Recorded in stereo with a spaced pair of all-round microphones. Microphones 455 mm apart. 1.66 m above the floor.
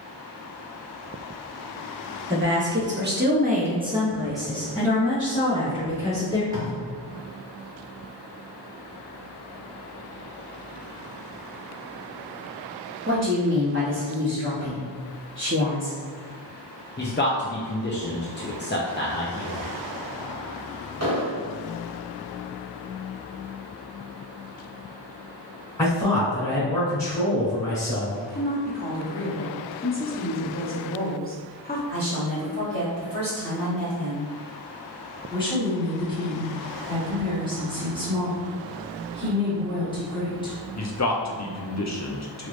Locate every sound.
2.3 s a woman speaking: 25° right (ahead or behind), 1.0 m; by 6.4 s 15° left (ahead or behind), 1.6 m
6.5 s tape being pulled: 20° right (ahead or behind), 1.2 m
13.1 s a woman speaking: 25° right (ahead or behind), 0.9 m
17.0 s a man speaking: 25° left (ahead or behind), 0.5 m
21.0 s an explosion: 35° right (ahead or behind), 0.8 m
25.8 s a man speaking: 10° left (ahead or behind), 1.9 m
28.2 s a woman speaking: 20° left (ahead or behind), 0.9 m
31.9 s a woman speaking: 45° right (ahead or behind), 1.2 m
35.3 s a woman speaking: 10° left (ahead or behind), 1.5 m
40.8 s a man speaking: 35° left (ahead or behind), 0.6 m